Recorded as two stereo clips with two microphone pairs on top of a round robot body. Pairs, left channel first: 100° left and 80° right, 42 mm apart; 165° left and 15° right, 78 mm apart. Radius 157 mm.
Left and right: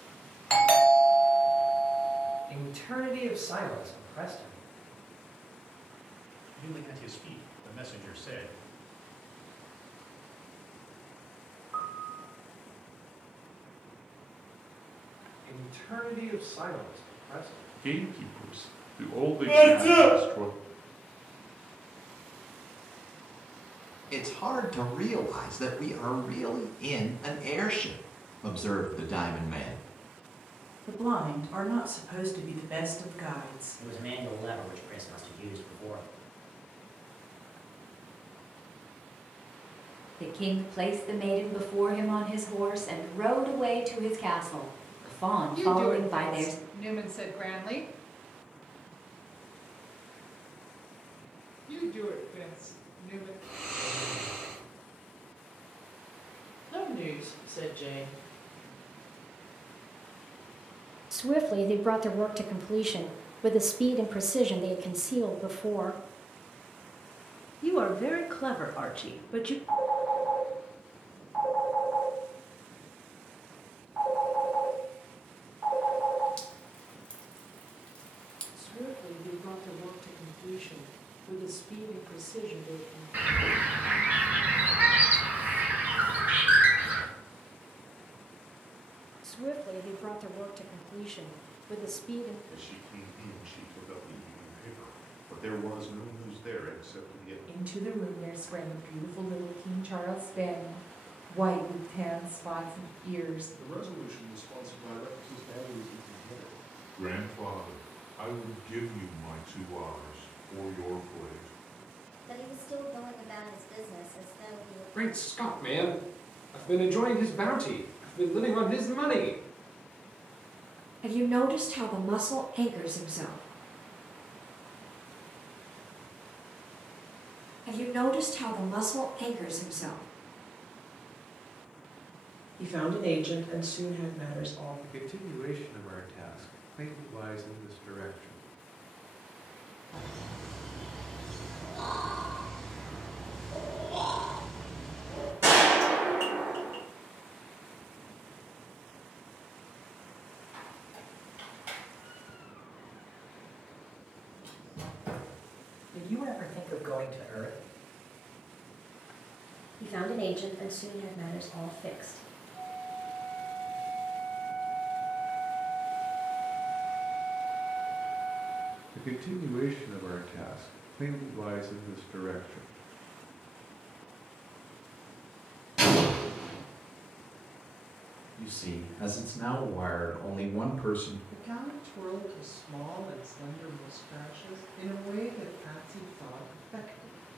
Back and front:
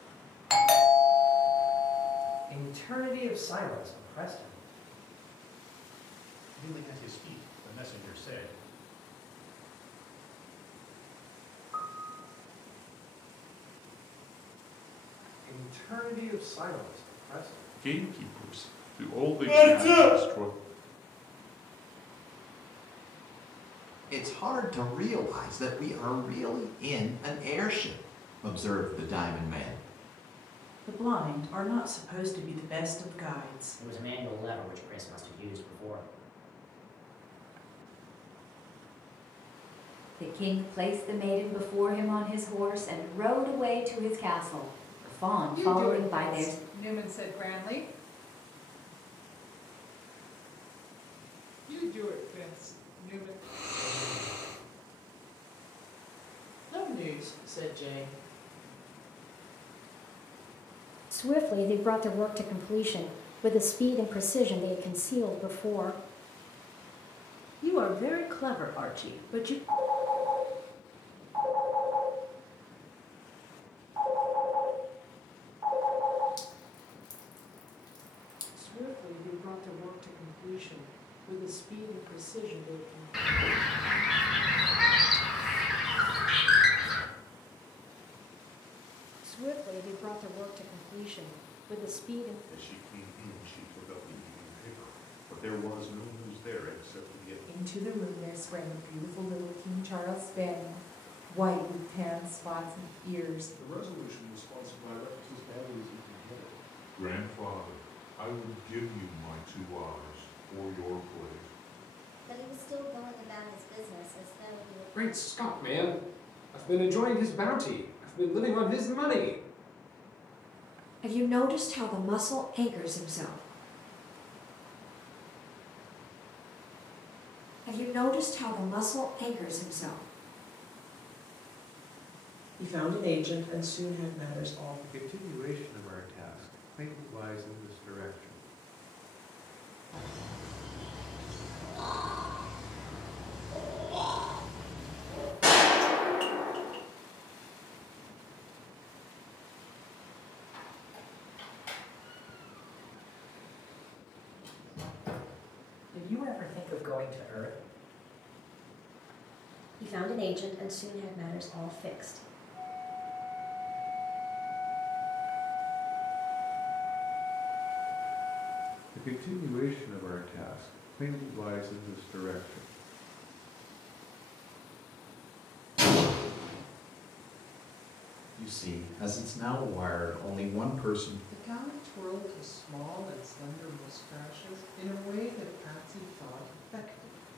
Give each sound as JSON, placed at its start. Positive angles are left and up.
{"t": 0.5, "sound": "a doorbell", "azimuth_deg": 40, "distance_m": 1.6}
{"t": 2.5, "sound": "a man speaking", "azimuth_deg": -145, "distance_m": 1.3}
{"t": 6.6, "sound": "a man speaking", "azimuth_deg": -155, "distance_m": 1.1}
{"t": 11.7, "sound": "a piano", "azimuth_deg": -60, "distance_m": 0.8}
{"t": 15.4, "sound": "a man speaking", "azimuth_deg": -65, "distance_m": 1.9}
{"t": 17.8, "sound": "a man speaking", "azimuth_deg": -90, "distance_m": 0.8}
{"t": 19.5, "sound": "a scream", "azimuth_deg": 80, "distance_m": 1.3}
{"t": 24.1, "sound": "a man speaking", "azimuth_deg": 25, "distance_m": 1.3}
{"t": 30.9, "sound": "a woman speaking", "azimuth_deg": -75, "distance_m": 1.2}
{"t": 33.8, "sound": "a man speaking", "azimuth_deg": -30, "distance_m": 1.4}
{"t": 40.2, "sound": "a woman speaking", "azimuth_deg": -5, "distance_m": 1.0}
{"t": 45.5, "sound": "a woman speaking", "azimuth_deg": 160, "distance_m": 0.8}
{"t": 51.7, "sound": "a woman speaking", "azimuth_deg": 35, "distance_m": 1.3}
{"t": 53.4, "sound": "snoring", "azimuth_deg": -10, "distance_m": 1.9}
{"t": 56.7, "sound": "a woman speaking", "azimuth_deg": 125, "distance_m": 1.0}
{"t": 61.1, "sound": "a woman speaking", "azimuth_deg": -140, "distance_m": 0.6}
{"t": 67.6, "sound": "a woman speaking", "azimuth_deg": 150, "distance_m": 0.7}
{"t": 69.7, "sound": "a phone ringing", "azimuth_deg": -40, "distance_m": 1.6}
{"t": 76.4, "sound": "dripping", "azimuth_deg": 155, "distance_m": 0.8}
{"t": 78.6, "sound": "a woman speaking", "azimuth_deg": -10, "distance_m": 1.2}
{"t": 83.1, "sound": "a bird", "azimuth_deg": -85, "distance_m": 0.9}
{"t": 89.2, "sound": "a woman speaking", "azimuth_deg": 15, "distance_m": 0.6}
{"t": 92.5, "sound": "a man speaking", "azimuth_deg": -125, "distance_m": 1.2}
{"t": 97.5, "sound": "a woman speaking", "azimuth_deg": -45, "distance_m": 1.1}
{"t": 103.6, "sound": "a man speaking", "azimuth_deg": -125, "distance_m": 1.3}
{"t": 105.2, "sound": "a man speaking", "azimuth_deg": 5, "distance_m": 1.6}
{"t": 107.0, "sound": "a man speaking", "azimuth_deg": -155, "distance_m": 1.1}
{"t": 112.3, "sound": "a woman speaking", "azimuth_deg": -25, "distance_m": 1.1}
{"t": 115.0, "sound": "a man speaking", "azimuth_deg": 135, "distance_m": 1.1}
{"t": 121.0, "sound": "a woman speaking", "azimuth_deg": -65, "distance_m": 0.7}
{"t": 127.7, "sound": "a woman speaking", "azimuth_deg": -150, "distance_m": 1.6}
{"t": 132.6, "sound": "a woman speaking", "azimuth_deg": -35, "distance_m": 1.6}
{"t": 134.8, "sound": "a man speaking", "azimuth_deg": 0, "distance_m": 0.9}
{"t": 139.9, "sound": "laughter", "azimuth_deg": 15, "distance_m": 0.9}
{"t": 145.4, "sound": "a gunshot", "azimuth_deg": -95, "distance_m": 1.5}
{"t": 150.5, "sound": "a squeak", "azimuth_deg": -130, "distance_m": 1.8}
{"t": 155.9, "sound": "a man speaking", "azimuth_deg": 110, "distance_m": 1.4}
{"t": 159.8, "sound": "a woman speaking", "azimuth_deg": 40, "distance_m": 1.0}
{"t": 162.5, "sound": "a flute", "azimuth_deg": -110, "distance_m": 1.7}
{"t": 168.9, "sound": "a man speaking", "azimuth_deg": -130, "distance_m": 0.7}
{"t": 175.8, "sound": "an explosion", "azimuth_deg": 0, "distance_m": 0.6}
{"t": 178.4, "sound": "a man speaking", "azimuth_deg": 80, "distance_m": 0.8}
{"t": 181.3, "sound": "a woman speaking", "azimuth_deg": -95, "distance_m": 1.0}